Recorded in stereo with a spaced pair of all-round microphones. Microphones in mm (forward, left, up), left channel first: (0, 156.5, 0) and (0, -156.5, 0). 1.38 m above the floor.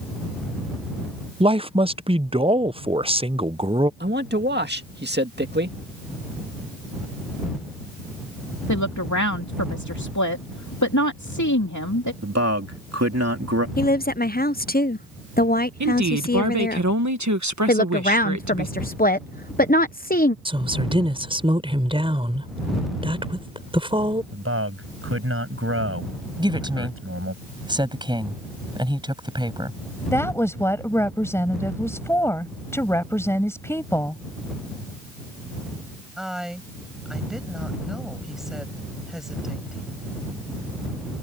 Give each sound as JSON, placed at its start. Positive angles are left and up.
{"t": 1.4, "sound": "a man speaking", "side_deg": -20}
{"t": 4.0, "sound": "a man speaking", "side_deg": -35}
{"t": 8.7, "sound": "a woman speaking", "side_deg": 65}
{"t": 12.2, "sound": "a man speaking", "side_deg": -50}
{"t": 13.8, "sound": "a woman speaking", "side_deg": 30}
{"t": 15.8, "sound": "a woman speaking", "side_deg": -60}
{"t": 17.7, "sound": "a woman speaking", "side_deg": 30}
{"t": 20.4, "sound": "a woman speaking", "side_deg": -15}
{"t": 24.3, "sound": "a man speaking", "side_deg": -45}
{"t": 26.4, "sound": "a woman speaking", "side_deg": -15}
{"t": 30.1, "sound": "a woman speaking", "side_deg": 10}
{"t": 36.2, "sound": "a woman speaking", "side_deg": 0}